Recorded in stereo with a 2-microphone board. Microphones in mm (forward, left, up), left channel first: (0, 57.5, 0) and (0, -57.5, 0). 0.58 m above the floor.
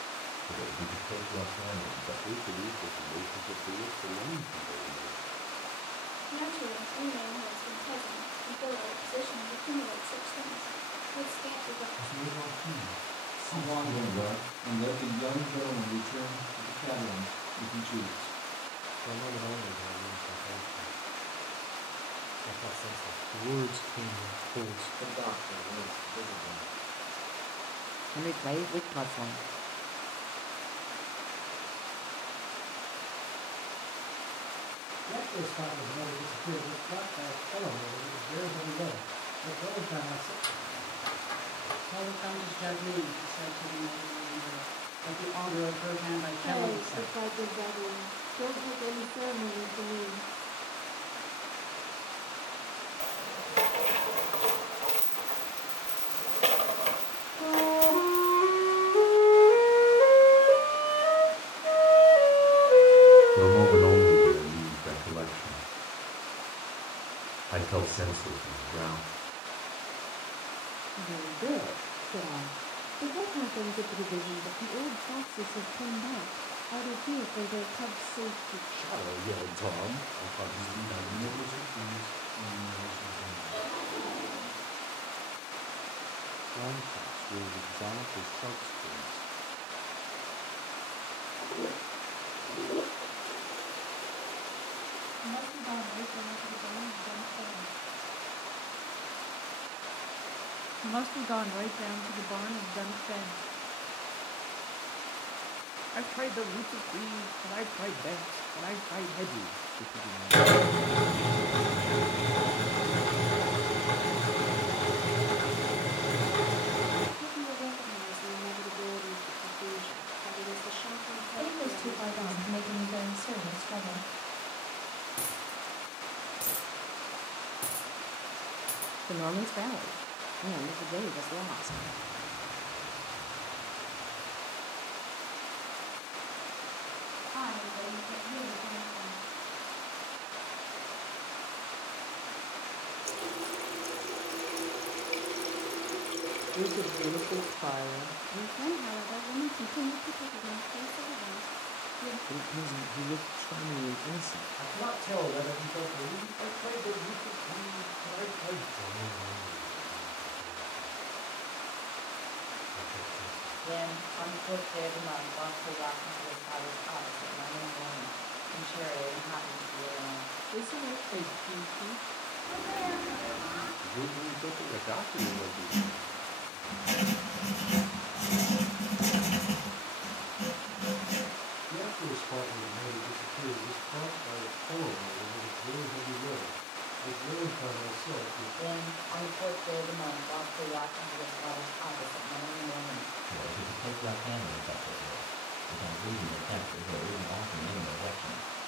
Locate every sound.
0.5 s a man speaking: 55° left (ahead or behind), 2.0 m
2.2 s a man speaking: 45° right (ahead or behind), 1.2 m
6.3 s a woman speaking: 50° left (ahead or behind), 3 m
12.0 s a man speaking: 20° left (ahead or behind), 3.5 m
13.5 s a man speaking: 60° left (ahead or behind), 4.5 m
19.1 s a man speaking: 65° left (ahead or behind), 1.7 m
23.3 s a man speaking: 50° right (ahead or behind), 1.2 m
25.0 s a man speaking: 60° right (ahead or behind), 2.5 m
28.1 s a man speaking: centre (ahead or behind), 0.8 m
35.1 s a man speaking: 5° right (ahead or behind), 3 m
40.4 s scissors: 35° left (ahead or behind), 1.3 m
41.9 s a woman speaking: 10° right (ahead or behind), 3.5 m
46.4 s a woman speaking: 40° right (ahead or behind), 1.7 m
53.0 s a rattle: 70° right (ahead or behind), 0.6 m
57.4 s a flute: 60° left (ahead or behind), 1.7 m
63.4 s a man speaking: 15° right (ahead or behind), 3 m
71.0 s a woman speaking: 25° right (ahead or behind), 1.4 m
74.6 s a woman speaking: 45° left (ahead or behind), 0.9 m
78.7 s a man speaking: 50° right (ahead or behind), 1.4 m
80.5 s a man speaking: 45° right (ahead or behind), 4 m
83.5 s laughter: 65° left (ahead or behind), 3 m
86.5 s a man speaking: 50° right (ahead or behind), 0.9 m
91.4 s a toilet flushing: 55° left (ahead or behind), 0.7 m
95.2 s a woman speaking: 40° right (ahead or behind), 3 m
100.8 s a woman speaking: 10° right (ahead or behind), 1.0 m
106.0 s a man speaking: 15° left (ahead or behind), 0.7 m
110.3 s a drill: 65° left (ahead or behind), 5 m
117.2 s a woman speaking: 10° left (ahead or behind), 1.4 m
121.4 s a woman speaking: 5° right (ahead or behind), 2 m
125.2 s a dropped coin: 15° right (ahead or behind), 4 m
129.1 s a woman speaking: 25° right (ahead or behind), 0.7 m
131.7 s an explosion: 35° left (ahead or behind), 4 m
137.3 s a woman speaking: 25° right (ahead or behind), 4.5 m
143.1 s a running tap: 65° right (ahead or behind), 0.6 m
146.6 s a woman speaking: 45° right (ahead or behind), 1.4 m
148.6 s a woman speaking: 30° left (ahead or behind), 1.0 m
152.3 s a man speaking: 20° left (ahead or behind), 0.6 m
154.6 s a man speaking: 35° left (ahead or behind), 4.5 m
156.4 s a man speaking: 60° left (ahead or behind), 3 m
158.8 s a man speaking: 15° right (ahead or behind), 5 m
163.6 s a woman speaking: 5° left (ahead or behind), 3.5 m
170.5 s a woman speaking: 35° right (ahead or behind), 1.4 m
172.4 s a sneeze: 5° right (ahead or behind), 1.2 m
173.8 s a man speaking: 25° left (ahead or behind), 1.2 m
175.2 s writing: 75° left (ahead or behind), 2.5 m
181.7 s a man speaking: 35° left (ahead or behind), 4 m
188.6 s a woman speaking: 30° left (ahead or behind), 3 m
193.3 s a man speaking: 70° right (ahead or behind), 3 m